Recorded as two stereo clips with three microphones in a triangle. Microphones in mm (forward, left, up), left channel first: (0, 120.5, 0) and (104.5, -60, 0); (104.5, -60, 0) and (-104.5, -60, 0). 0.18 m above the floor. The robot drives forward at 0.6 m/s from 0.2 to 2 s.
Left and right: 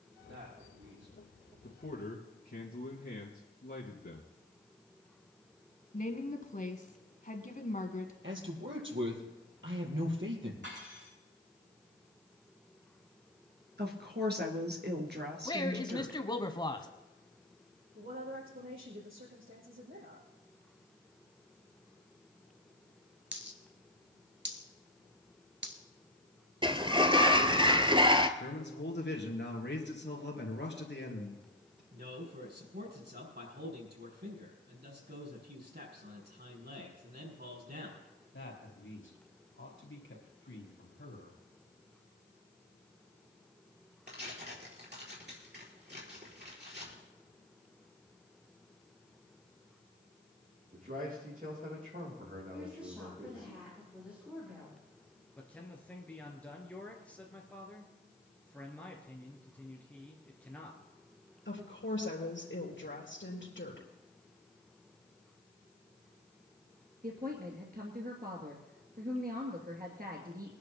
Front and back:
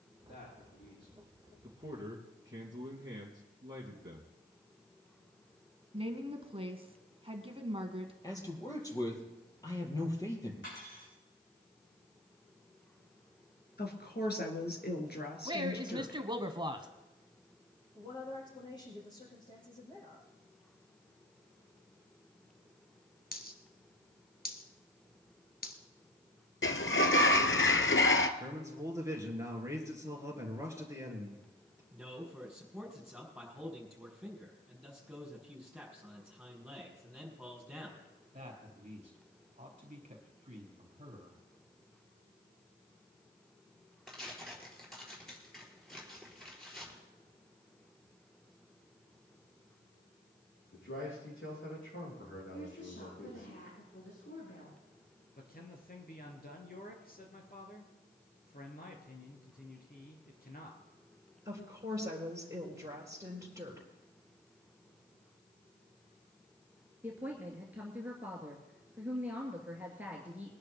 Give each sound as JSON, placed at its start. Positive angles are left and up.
{"t": 0.3, "sound": "a man speaking", "azimuth_deg": -35, "distance_m": 8.5}
{"t": 1.6, "sound": "a man speaking", "azimuth_deg": 110, "distance_m": 2.0}
{"t": 5.9, "sound": "a woman speaking", "azimuth_deg": 135, "distance_m": 1.6}
{"t": 8.2, "sound": "a man speaking", "azimuth_deg": -75, "distance_m": 3.5}
{"t": 10.6, "sound": "cutlery clinking", "azimuth_deg": -30, "distance_m": 6.5}
{"t": 13.8, "sound": "a woman speaking", "azimuth_deg": -35, "distance_m": 2.5}
{"t": 15.4, "sound": "a woman speaking", "azimuth_deg": 150, "distance_m": 1.2}
{"t": 17.9, "sound": "a woman speaking", "azimuth_deg": -70, "distance_m": 5.5}
{"t": 23.3, "sound": "a dropped coin", "azimuth_deg": -40, "distance_m": 1.6}
{"t": 26.6, "sound": "a sliding door", "azimuth_deg": 5, "distance_m": 1.0}
{"t": 28.4, "sound": "a man speaking", "azimuth_deg": 105, "distance_m": 3.5}
{"t": 31.9, "sound": "a man speaking", "azimuth_deg": -90, "distance_m": 6.0}
{"t": 38.3, "sound": "a man speaking", "azimuth_deg": 125, "distance_m": 4.0}
{"t": 44.1, "sound": "tearing paper", "azimuth_deg": -90, "distance_m": 4.0}
{"t": 50.7, "sound": "a man speaking", "azimuth_deg": -15, "distance_m": 8.5}
{"t": 52.5, "sound": "a woman speaking", "azimuth_deg": 25, "distance_m": 8.5}
{"t": 55.4, "sound": "a man speaking", "azimuth_deg": 40, "distance_m": 3.5}
{"t": 61.5, "sound": "a woman speaking", "azimuth_deg": 105, "distance_m": 4.0}
{"t": 67.0, "sound": "a woman speaking", "azimuth_deg": -100, "distance_m": 2.5}